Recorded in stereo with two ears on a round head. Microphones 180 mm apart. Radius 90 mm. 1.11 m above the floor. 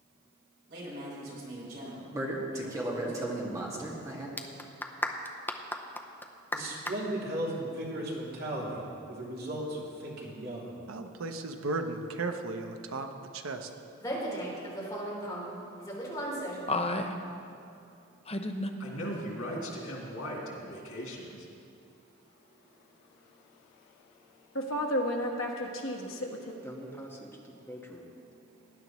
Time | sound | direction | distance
0.7 | a man speaking | 55° right (ahead or behind) | 5 m
2.1 | a man speaking | 15° right (ahead or behind) | 1.9 m
4.4 | a clap | 10° left (ahead or behind) | 0.6 m
6.5 | a man speaking | 50° right (ahead or behind) | 3 m
10.9 | a man speaking | 70° right (ahead or behind) | 0.9 m
14.0 | a woman speaking | 15° left (ahead or behind) | 4 m
16.7 | a woman speaking | 30° left (ahead or behind) | 0.8 m
18.8 | a man speaking | 75° left (ahead or behind) | 2.5 m
24.6 | a woman speaking | 70° left (ahead or behind) | 1.4 m
26.6 | a man speaking | 10° left (ahead or behind) | 1.4 m